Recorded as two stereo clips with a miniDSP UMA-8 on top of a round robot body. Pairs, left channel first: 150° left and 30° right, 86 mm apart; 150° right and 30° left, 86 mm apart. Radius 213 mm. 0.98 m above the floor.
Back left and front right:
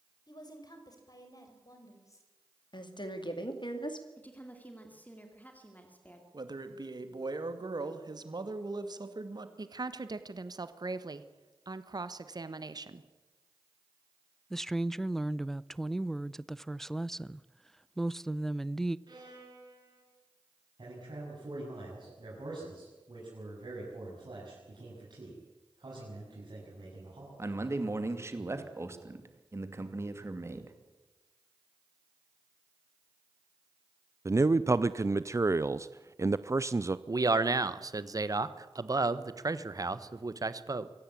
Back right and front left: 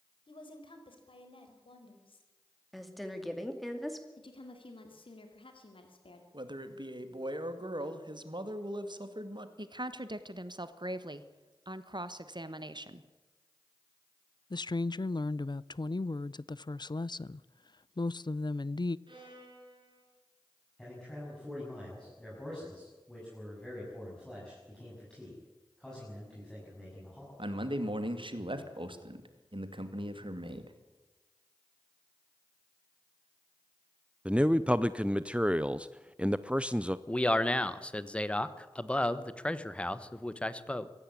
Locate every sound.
0.3 s a woman speaking: 170° right, 4.5 m; by 2.3 s 155° right, 4.5 m
2.7 s a woman speaking: 120° left, 2.5 m
4.2 s a woman speaking: 140° right, 2.5 m
6.3 s a man speaking: 5° left, 2.5 m
9.6 s a woman speaking: 5° left, 1.5 m
14.5 s a woman speaking: 125° right, 0.7 m
19.1 s a violin: 5° left, 9 m
20.8 s a man speaking: 65° right, 7 m
27.4 s a man speaking: 25° left, 2.5 m
34.2 s a man speaking: 35° right, 0.9 m
37.1 s a man speaking: 75° right, 1.4 m